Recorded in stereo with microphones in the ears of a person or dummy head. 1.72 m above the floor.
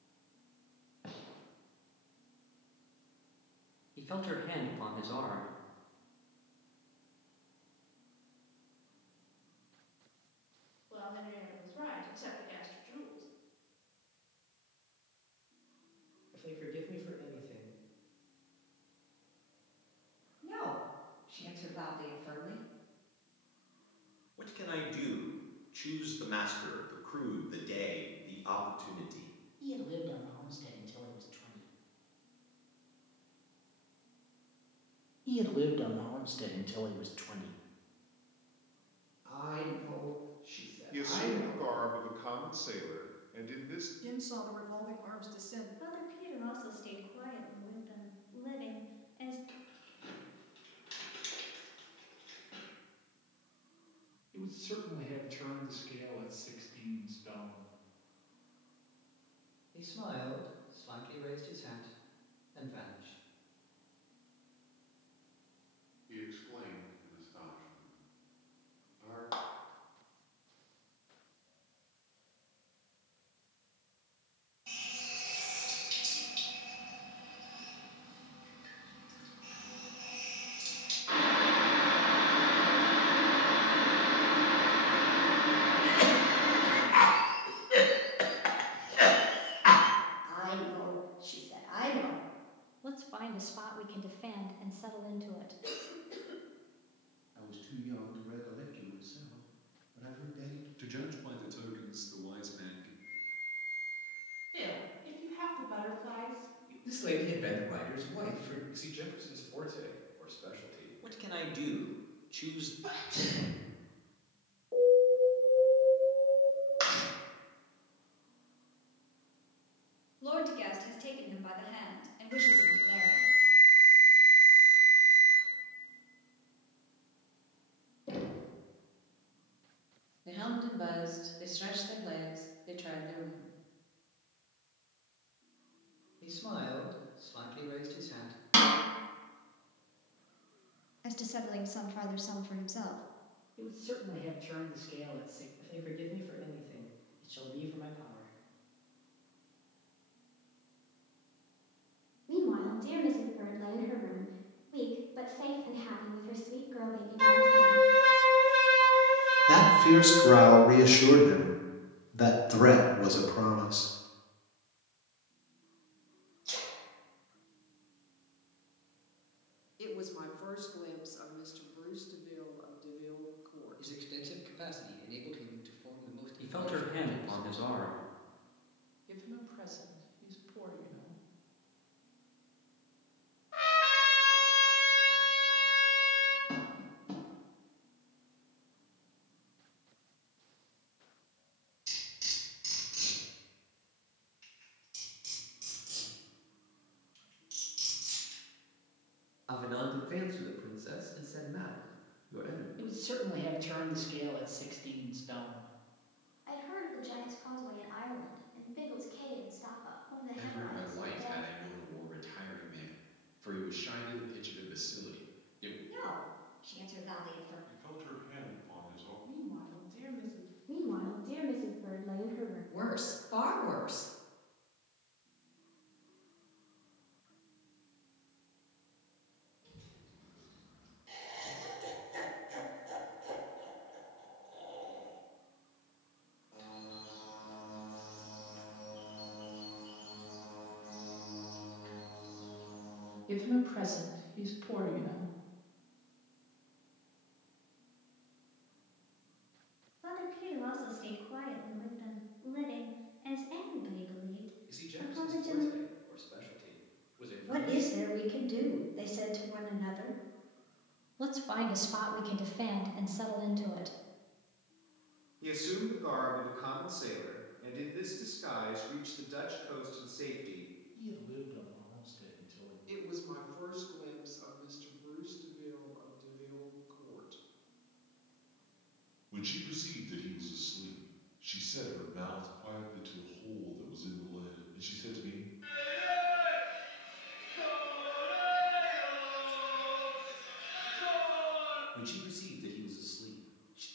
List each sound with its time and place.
1.0 s a gunshot: 5° left (ahead or behind), 0.6 m
4.0 s a man speaking: 10° left (ahead or behind), 0.8 m
10.9 s a woman speaking: 15° left (ahead or behind), 1.4 m
16.3 s a man speaking: centre (ahead or behind), 1.5 m
20.4 s a woman speaking: 10° right (ahead or behind), 2.0 m
24.4 s a man speaking: 60° left (ahead or behind), 0.7 m
29.6 s a man speaking: centre (ahead or behind), 2.0 m
35.3 s a man speaking: 10° left (ahead or behind), 0.6 m
39.2 s a woman speaking: 55° right (ahead or behind), 1.3 m
40.9 s a man speaking: 20° right (ahead or behind), 0.7 m
44.0 s a woman speaking: 80° right, 0.5 m
45.8 s a woman speaking: 50° left (ahead or behind), 0.9 m
49.5 s keys jangling: 25° left (ahead or behind), 1.5 m
54.3 s a man speaking: 5° right (ahead or behind), 1.9 m
59.7 s a man speaking: 10° left (ahead or behind), 1.7 m
66.1 s a man speaking: 35° right (ahead or behind), 1.0 m
69.3 s a clap: 25° left (ahead or behind), 0.8 m
74.7 s a running tap: 30° right (ahead or behind), 1.8 m
81.1 s boiling: 25° right (ahead or behind), 1.5 m
85.8 s a cough: 50° left (ahead or behind), 0.5 m
90.2 s a woman speaking: 20° left (ahead or behind), 1.0 m
92.8 s a woman speaking: 15° right (ahead or behind), 0.6 m
95.6 s a cough: 15° left (ahead or behind), 1.7 m
97.3 s a man speaking: 70° right (ahead or behind), 0.9 m
100.8 s a man speaking: 85° right, 0.8 m
103.0 s a flute: 15° right (ahead or behind), 1.3 m
104.5 s a woman speaking: 60° right (ahead or behind), 1.1 m
106.8 s a man speaking: 50° left (ahead or behind), 1.0 m
108.7 s a man speaking: 15° right (ahead or behind), 1.8 m
111.0 s a man speaking: 30° right (ahead or behind), 0.7 m
112.8 s a sneeze: 35° right (ahead or behind), 0.9 m
114.7 s an alarm: 25° right (ahead or behind), 0.9 m
116.8 s chewing: 30° right (ahead or behind), 1.0 m
120.2 s a woman speaking: 45° left (ahead or behind), 1.0 m
122.3 s a flute: 75° right (ahead or behind), 0.6 m
128.1 s knocking: 30° left (ahead or behind), 0.7 m
130.2 s a woman speaking: 35° right (ahead or behind), 1.1 m
136.2 s a man speaking: 30° left (ahead or behind), 1.2 m
138.5 s a snare drum: 20° right (ahead or behind), 1.0 m
141.0 s a woman speaking: 55° left (ahead or behind), 0.5 m
143.6 s a man speaking: 5° right (ahead or behind), 1.2 m
145.6 s a man speaking: 15° right (ahead or behind), 1.3 m
152.3 s a woman speaking: 25° right (ahead or behind), 1.8 m
157.2 s a flute: 5° right (ahead or behind), 0.7 m
159.5 s a man speaking: 65° left (ahead or behind), 0.7 m
166.4 s a splash: 25° right (ahead or behind), 1.8 m
169.8 s a woman speaking: 75° left (ahead or behind), 0.6 m
173.8 s a man speaking: 35° right (ahead or behind), 0.8 m
176.4 s a man speaking: 65° left (ahead or behind), 0.7 m
179.1 s a woman speaking: 70° right (ahead or behind), 0.8 m
183.5 s a trumpet: 60° left (ahead or behind), 0.5 m
186.5 s tapping: 10° right (ahead or behind), 0.9 m
191.9 s cutlery clinking: 20° right (ahead or behind), 1.9 m
194.9 s cutlery clinking: 25° right (ahead or behind), 1.9 m
199.5 s a man speaking: 55° right (ahead or behind), 0.9 m
202.8 s a man speaking: 25° right (ahead or behind), 1.0 m
206.5 s a woman speaking: 60° left (ahead or behind), 0.9 m
210.4 s a man speaking: 20° right (ahead or behind), 1.0 m
215.9 s a woman speaking: 40° right (ahead or behind), 1.9 m
217.7 s a man speaking: 45° right (ahead or behind), 1.3 m
219.2 s a woman speaking: 40° right (ahead or behind), 1.6 m
220.7 s a woman speaking: 5° right (ahead or behind), 0.8 m
222.7 s a woman speaking: 55° left (ahead or behind), 0.9 m
229.6 s a child speaking: 15° right (ahead or behind), 1.4 m
231.1 s laughter: 40° right (ahead or behind), 1.2 m
236.5 s a bird: 10° left (ahead or behind), 1.1 m
243.3 s a woman speaking: 20° right (ahead or behind), 1.4 m
250.0 s a woman speaking: 10° right (ahead or behind), 1.5 m
254.7 s a man speaking: centre (ahead or behind), 1.7 m
257.5 s a woman speaking: 30° right (ahead or behind), 1.1 m
261.2 s a woman speaking: 25° right (ahead or behind), 0.7 m
265.4 s a man speaking: 85° right, 0.6 m
270.9 s a man speaking: 80° left, 1.0 m
272.9 s a woman speaking: 45° right (ahead or behind), 1.1 m
279.3 s a man speaking: 45° right (ahead or behind), 1.2 m
285.6 s singing: 80° left, 1.1 m
291.9 s a man speaking: 70° left (ahead or behind), 0.9 m